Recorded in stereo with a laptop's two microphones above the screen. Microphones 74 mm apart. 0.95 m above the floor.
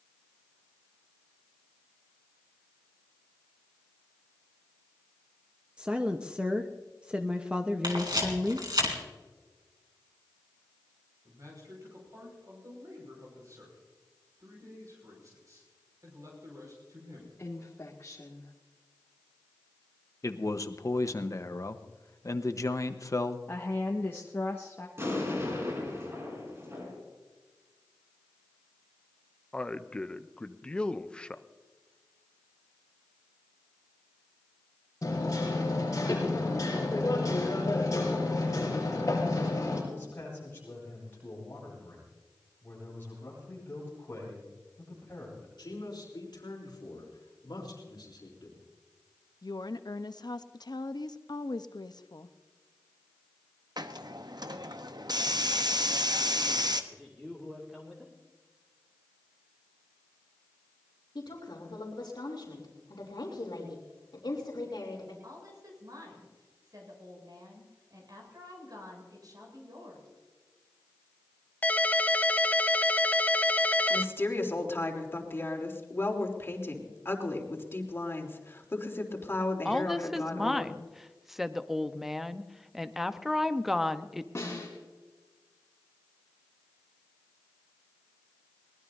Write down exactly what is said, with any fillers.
"Silence, sir," said my father very sternly. The master took a part of the labor of the servant, three days for instance, and left the rest to him. Infection. It was a poisoned arrow, and the giant fell. A hand is thrust. I did a good deal of shopping. This passage led him to a water brink, where there was a roughly built quay with a parapet. She must be turned for, must Missus Higdon. Your and Ernest's hospitality is always graceful. Is it you who have come with him? He took them with a look of astonishment, and a "Thank ye, lady," and instantly buried him in. "All this is mine," said the old man, "and after I am gone it shall be yours." "Mysterious old tiger," thought the artist, "well worth painting, ugly, with deep lines, looks as if the plow and the arrow had gone over. All this is mine," said the old man, "and after I am gone it..."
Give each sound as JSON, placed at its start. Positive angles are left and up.
{"t": 5.8, "sound": "a woman speaking", "side_deg": -15, "distance_m": 1.0}
{"t": 7.8, "sound": "a camera shutter", "side_deg": -70, "distance_m": 4.0}
{"t": 11.2, "sound": "a man speaking", "side_deg": -50, "distance_m": 5.5}
{"t": 17.4, "sound": "a woman speaking", "side_deg": 40, "distance_m": 2.0}
{"t": 20.2, "sound": "a man speaking", "side_deg": 45, "distance_m": 1.0}
{"t": 23.5, "sound": "a woman speaking", "side_deg": 35, "distance_m": 1.4}
{"t": 25.0, "sound": "an explosion", "side_deg": -40, "distance_m": 4.5}
{"t": 29.5, "sound": "a man speaking", "side_deg": 10, "distance_m": 0.6}
{"t": 35.0, "sound": "hammering", "side_deg": 50, "distance_m": 5.0}
{"t": 39.9, "sound": "a man speaking", "side_deg": 30, "distance_m": 7.5}
{"t": 45.6, "sound": "a man speaking", "side_deg": 75, "distance_m": 3.5}
{"t": 49.4, "sound": "a woman speaking", "side_deg": 65, "distance_m": 0.9}
{"t": 53.8, "sound": "a hiss", "side_deg": -70, "distance_m": 1.0}
{"t": 56.9, "sound": "a man speaking", "side_deg": -10, "distance_m": 2.5}
{"t": 61.1, "sound": "a woman speaking", "side_deg": 80, "distance_m": 3.5}
{"t": 65.2, "sound": "a woman speaking", "side_deg": -60, "distance_m": 7.5}
{"t": 71.6, "sound": "a ringtone", "side_deg": 20, "distance_m": 0.5}
{"t": 73.9, "sound": "a woman speaking", "side_deg": 30, "distance_m": 3.5}
{"t": 79.7, "sound": "a woman speaking", "side_deg": -5, "distance_m": 1.0}
{"t": 84.3, "sound": "a snare drum", "side_deg": 40, "distance_m": 4.5}